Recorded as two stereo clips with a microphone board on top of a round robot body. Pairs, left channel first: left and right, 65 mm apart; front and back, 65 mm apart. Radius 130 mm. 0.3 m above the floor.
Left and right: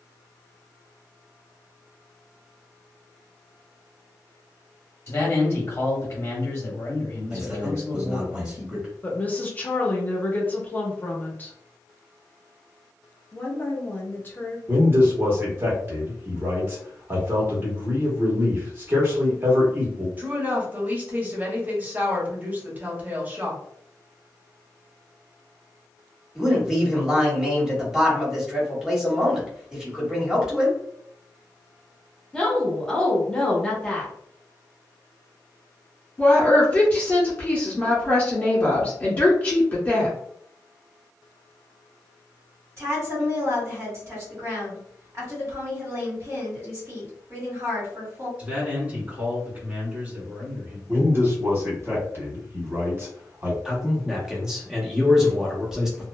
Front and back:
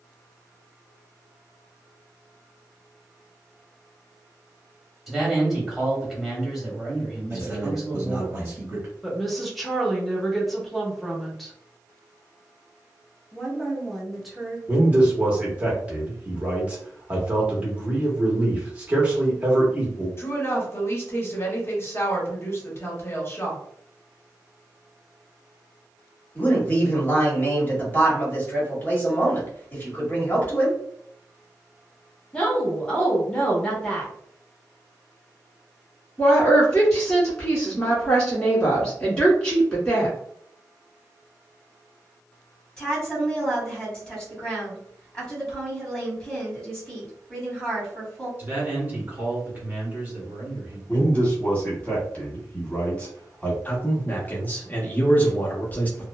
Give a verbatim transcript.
To that end, he called the commanders that were under him to a council of war. Not my secret. But Missus Charlie never gets a plum from it. One by one, the turn... When this was effected, he writes, I felt a degree of relief scarcely ever equal. True enough, the least taste of anything sour produced the telltale shock. You wouldn't leave him lying maimed at the bottom of this dreadful place a moment, if you could bring help to him? No, oh, no, not that. Why, er, fifty cents apiece is my price to nabobs, and dirt cheap at that. Tad suddenly allowed the head to touch the ground, after the pony had lain pinned at his feet, breathing hard for a full... To that end, he called the commanders that were under him. When this was effected, he writes, I... Cotton, napkins, and ewers of water were placed before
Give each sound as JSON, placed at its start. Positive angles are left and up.
{"t": 5.1, "sound": "a man speaking", "azimuth_deg": 100, "distance_m": 1.1}
{"t": 7.3, "sound": "a man speaking", "azimuth_deg": -145, "distance_m": 1.2}
{"t": 9.0, "sound": "a woman speaking", "azimuth_deg": 85, "distance_m": 0.9}
{"t": 13.3, "sound": "a woman speaking", "azimuth_deg": 90, "distance_m": 0.9}
{"t": 14.7, "sound": "a man speaking", "azimuth_deg": -125, "distance_m": 1.0}
{"t": 20.2, "sound": "a woman speaking", "azimuth_deg": -35, "distance_m": 1.2}
{"t": 26.4, "sound": "a man speaking", "azimuth_deg": -20, "distance_m": 1.5}
{"t": 32.3, "sound": "a woman speaking", "azimuth_deg": 35, "distance_m": 1.2}
{"t": 36.2, "sound": "a woman speaking", "azimuth_deg": 60, "distance_m": 1.6}
{"t": 42.8, "sound": "a woman speaking", "azimuth_deg": -70, "distance_m": 1.7}
{"t": 48.4, "sound": "a man speaking", "azimuth_deg": -145, "distance_m": 1.6}
{"t": 50.9, "sound": "a man speaking", "azimuth_deg": -60, "distance_m": 1.8}
{"t": 53.6, "sound": "a man speaking", "azimuth_deg": -20, "distance_m": 0.9}